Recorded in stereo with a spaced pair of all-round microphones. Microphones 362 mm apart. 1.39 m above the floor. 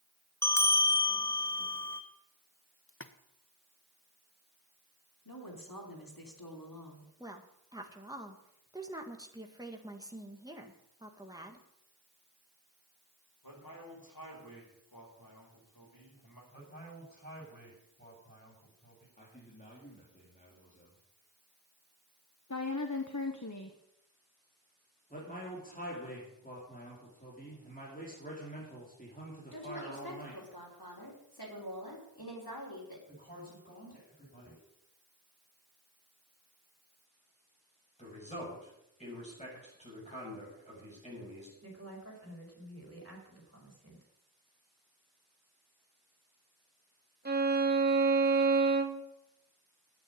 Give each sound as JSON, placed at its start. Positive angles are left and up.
{"t": 0.4, "sound": "a bell", "side_deg": 5, "distance_m": 1.3}
{"t": 2.9, "sound": "a splash", "side_deg": 35, "distance_m": 0.8}
{"t": 5.2, "sound": "a woman speaking", "side_deg": 70, "distance_m": 3.0}
{"t": 7.2, "sound": "a woman speaking", "side_deg": -10, "distance_m": 1.6}
{"t": 13.4, "sound": "a man speaking", "side_deg": 70, "distance_m": 6.0}
{"t": 16.5, "sound": "a man speaking", "side_deg": 25, "distance_m": 9.0}
{"t": 19.2, "sound": "a man speaking", "side_deg": 20, "distance_m": 3.5}
{"t": 22.5, "sound": "a woman speaking", "side_deg": 50, "distance_m": 1.1}
{"t": 25.1, "sound": "a man speaking", "side_deg": 25, "distance_m": 4.0}
{"t": 29.5, "sound": "a woman speaking", "side_deg": 85, "distance_m": 4.5}
{"t": 33.1, "sound": "a woman speaking", "side_deg": 25, "distance_m": 9.0}
{"t": 38.0, "sound": "a man speaking", "side_deg": 20, "distance_m": 7.5}
{"t": 41.6, "sound": "a woman speaking", "side_deg": -40, "distance_m": 5.0}
{"t": 47.2, "sound": "a violin", "side_deg": -25, "distance_m": 1.3}